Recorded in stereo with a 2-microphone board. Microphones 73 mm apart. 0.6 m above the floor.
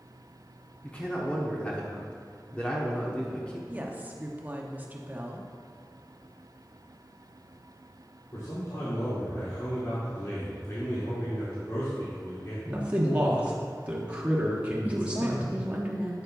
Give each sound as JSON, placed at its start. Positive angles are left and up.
{"t": 0.8, "sound": "a man speaking", "side_deg": 20, "distance_m": 1.0}
{"t": 3.7, "sound": "a woman speaking", "side_deg": -25, "distance_m": 0.8}
{"t": 8.3, "sound": "a man speaking", "side_deg": 50, "distance_m": 1.9}
{"t": 12.7, "sound": "a man speaking", "side_deg": -20, "distance_m": 1.1}
{"t": 14.8, "sound": "a woman speaking", "side_deg": -20, "distance_m": 0.6}